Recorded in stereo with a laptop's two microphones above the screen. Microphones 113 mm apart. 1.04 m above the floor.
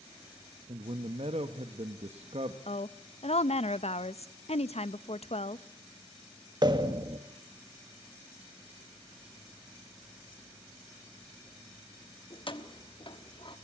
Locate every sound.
0.7 s a man speaking: 60° right (ahead or behind), 1.2 m
2.7 s a woman speaking: 60° left (ahead or behind), 0.9 m
6.6 s a pop: 40° right (ahead or behind), 1.5 m
12.3 s keys jangling: 45° left (ahead or behind), 1.2 m